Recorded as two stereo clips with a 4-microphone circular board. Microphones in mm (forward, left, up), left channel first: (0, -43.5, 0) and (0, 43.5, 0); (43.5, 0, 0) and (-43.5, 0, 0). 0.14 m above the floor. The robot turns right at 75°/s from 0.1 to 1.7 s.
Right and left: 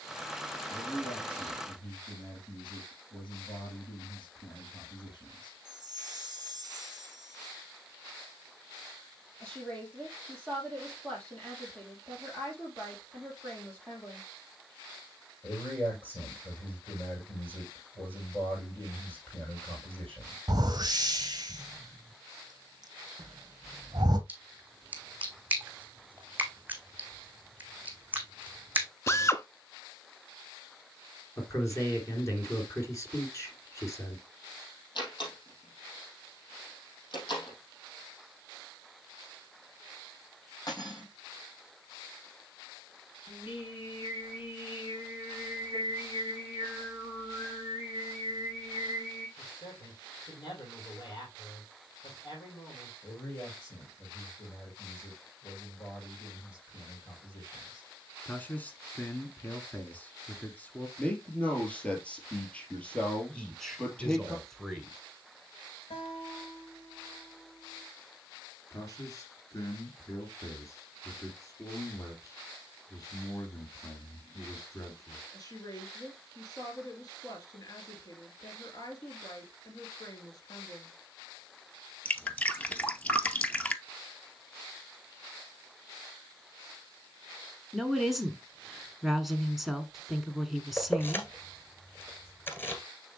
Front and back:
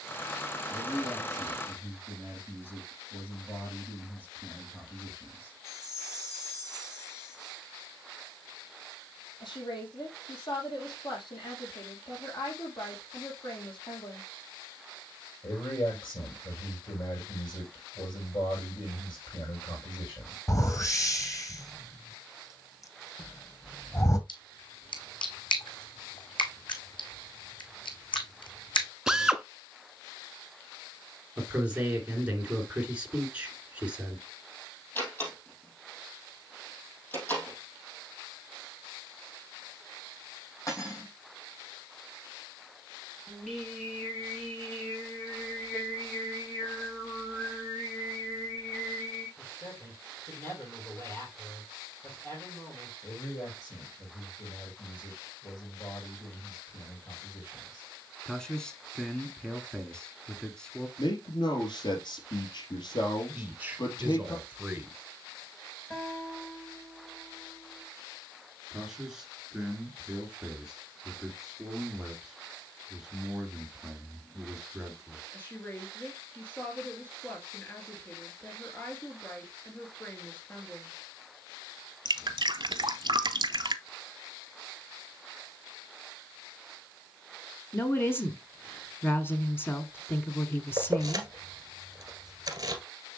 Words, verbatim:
What reaction did his dramatic music was embodied in his piano compositions? As she raised it, he saw that it was flushed and agitated, but her eyes were bright and her frame was trembling. Every accent of his dramatic music was embodied in his piano composition. A prosaic ending to a pretty speech, she said. Every accent of his dramatic music was embodied in his piano compositions. Tasha's thin, pale face, with its swoop. Make no set speech yourselves, each but take all up three. Tasha's thin, pale face, with its swollen lips, was more than plain. It was dreadful. As she raised it, he saw that it was flushed and agitated, that her eyes were bright and her frame was trembling. No, it isn't, rousing himself to think of what he was saying.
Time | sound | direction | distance
0.7 | a man speaking | 140° right | 5 m
5.7 | a chime | 55° left | 1.3 m
9.4 | a woman speaking | 15° right | 4 m
15.4 | a man speaking | 25° right | 6 m
20.5 | a whoosh | 50° left | 1.1 m
24.3 | a splash | 20° left | 1.3 m
29.1 | a drill | 105° right | 0.5 m
31.4 | a man speaking | 115° right | 2 m
35.0 | a door slam | 65° right | 4 m
40.7 | cutlery clinking | 50° right | 4 m
43.3 | singing | 90° right | 5 m
49.4 | a man speaking | 60° right | 5.5 m
53.0 | a man speaking | 35° right | 5.5 m
58.2 | a man speaking | 65° right | 1.1 m
61.0 | a man speaking | 15° right | 2.5 m
63.4 | a man speaking | 170° right | 1.2 m
65.9 | a guitar | 80° right | 5.5 m
68.7 | a man speaking | 100° right | 1.9 m
75.3 | a woman speaking | 60° right | 2.5 m
82.0 | dripping | 165° right | 0.5 m
87.7 | a woman speaking | straight ahead | 1.1 m
90.8 | keys jangling | 150° right | 1.5 m